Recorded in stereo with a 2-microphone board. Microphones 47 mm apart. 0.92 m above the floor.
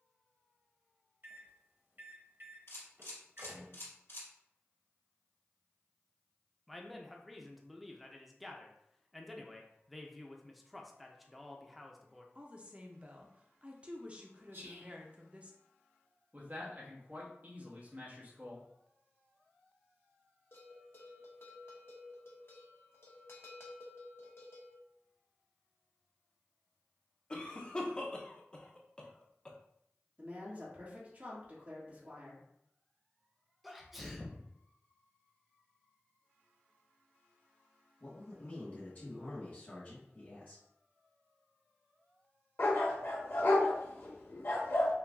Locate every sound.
1.2 s a microwave: 50° right (ahead or behind), 0.8 m
2.7 s a camera shutter: 65° left (ahead or behind), 2 m
6.7 s a man speaking: centre (ahead or behind), 0.5 m
12.3 s a woman speaking: 30° right (ahead or behind), 0.5 m
14.5 s whispering: 65° right (ahead or behind), 2.0 m
16.3 s a man speaking: 35° right (ahead or behind), 1.1 m
20.5 s a bell: 60° left (ahead or behind), 0.7 m
27.3 s a cough: 20° left (ahead or behind), 0.7 m
30.2 s a man speaking: 35° right (ahead or behind), 1.6 m
33.6 s a sneeze: 5° right (ahead or behind), 0.7 m
38.0 s a man speaking: 45° left (ahead or behind), 1.4 m
42.6 s a dog barking: 60° left (ahead or behind), 0.9 m